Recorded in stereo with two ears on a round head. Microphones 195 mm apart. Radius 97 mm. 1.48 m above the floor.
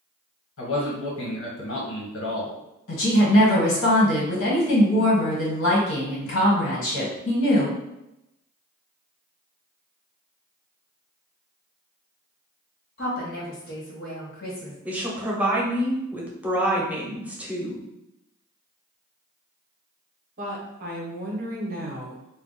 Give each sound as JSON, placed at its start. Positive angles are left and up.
{"t": 0.6, "sound": "a man speaking", "side_deg": 75, "distance_m": 1.4}
{"t": 2.9, "sound": "a woman speaking", "side_deg": 75, "distance_m": 1.4}
{"t": 13.0, "sound": "a woman speaking", "side_deg": 45, "distance_m": 1.2}
{"t": 14.8, "sound": "a woman speaking", "side_deg": -10, "distance_m": 0.8}
{"t": 20.4, "sound": "a woman speaking", "side_deg": -45, "distance_m": 0.9}